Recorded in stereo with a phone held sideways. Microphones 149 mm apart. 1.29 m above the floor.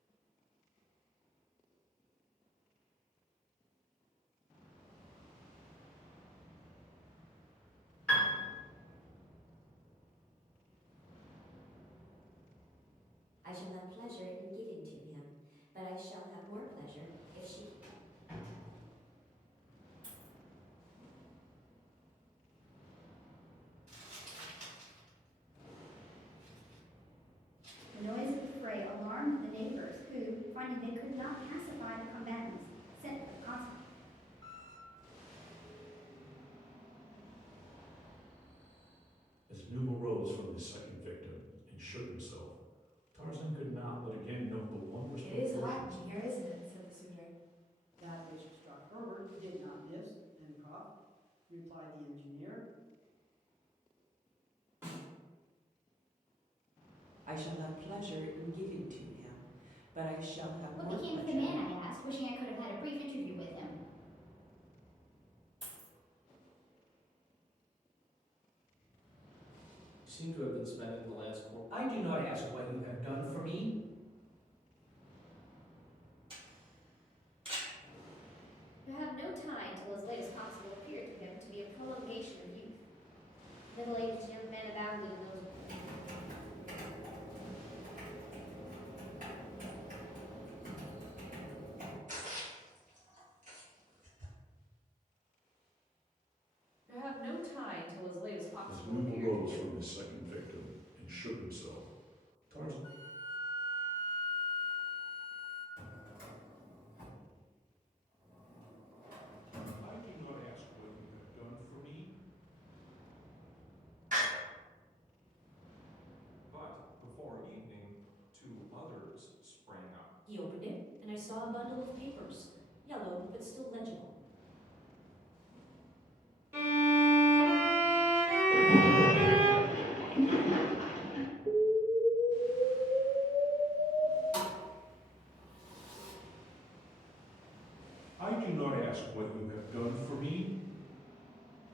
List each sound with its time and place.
8.1 s a piano: 10° left (ahead or behind), 1.3 m
13.4 s a woman speaking: 80° right, 1.0 m
17.8 s a rattle: 10° right (ahead or behind), 1.0 m
20.0 s a dropped coin: 55° right (ahead or behind), 1.4 m
23.9 s crumpling: 50° right (ahead or behind), 1.8 m
27.9 s a woman speaking: 55° right (ahead or behind), 0.7 m
34.4 s a squeak: 25° left (ahead or behind), 0.7 m
39.5 s a man speaking: 55° right (ahead or behind), 1.2 m
45.2 s a woman speaking: 30° right (ahead or behind), 1.1 m
48.0 s a man speaking: 50° right (ahead or behind), 0.6 m
54.8 s a snare drum: 15° right (ahead or behind), 1.0 m
57.3 s a woman speaking: 60° right (ahead or behind), 0.6 m
60.8 s a woman speaking: 30° left (ahead or behind), 0.7 m
65.6 s a dropped coin: 45° right (ahead or behind), 1.8 m
70.1 s a man speaking: centre (ahead or behind), 0.8 m
71.7 s a man speaking: 60° right (ahead or behind), 1.4 m
76.3 s a camera shutter: 35° right (ahead or behind), 0.9 m
78.9 s a woman speaking: 50° left (ahead or behind), 0.6 m
85.5 s typing on a keyboard: 65° right (ahead or behind), 1.1 m
92.1 s a splash: 60° right (ahead or behind), 0.8 m
96.9 s a woman speaking: 10° right (ahead or behind), 0.9 m
98.7 s a man speaking: 85° right, 0.9 m
102.8 s a flute: 35° left (ahead or behind), 0.6 m
105.8 s a drawer: 75° right (ahead or behind), 1.5 m
109.8 s a man speaking: 50° left (ahead or behind), 0.6 m
114.1 s a door slam: 60° right (ahead or behind), 0.7 m
116.5 s a man speaking: 45° right (ahead or behind), 1.3 m
120.3 s a woman speaking: 65° right (ahead or behind), 1.6 m
126.5 s a violin: 15° right (ahead or behind), 0.5 m
128.5 s a splash: 50° left (ahead or behind), 0.8 m
131.5 s an explosion: 55° right (ahead or behind), 0.6 m
134.3 s a thud: 10° left (ahead or behind), 0.9 m
138.2 s a man speaking: 75° right (ahead or behind), 1.3 m